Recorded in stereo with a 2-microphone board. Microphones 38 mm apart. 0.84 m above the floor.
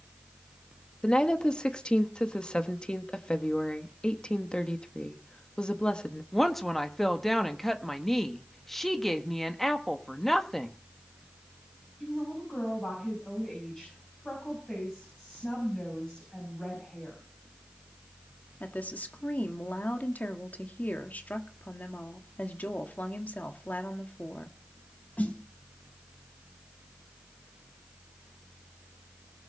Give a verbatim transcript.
The night of the sixteenth to the seventeenth of February, eighteen thirty-three, was a blessed night. Once when I fell down and cut my knee, she gave me an apple for nothing. You were a little girl about his own age, freckled face, snub-nosed, and red hair. At this a scream, loud and terrible to hear, struck upon them all, as Joel flung himself flat on the floor.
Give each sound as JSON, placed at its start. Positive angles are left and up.
{"t": 1.0, "sound": "a woman speaking", "side_deg": 25, "distance_m": 1.4}
{"t": 6.3, "sound": "a woman speaking", "side_deg": 5, "distance_m": 1.3}
{"t": 12.0, "sound": "a woman speaking", "side_deg": 20, "distance_m": 7.0}
{"t": 18.6, "sound": "a woman speaking", "side_deg": 50, "distance_m": 1.8}
{"t": 25.2, "sound": "a snare drum", "side_deg": 45, "distance_m": 3.0}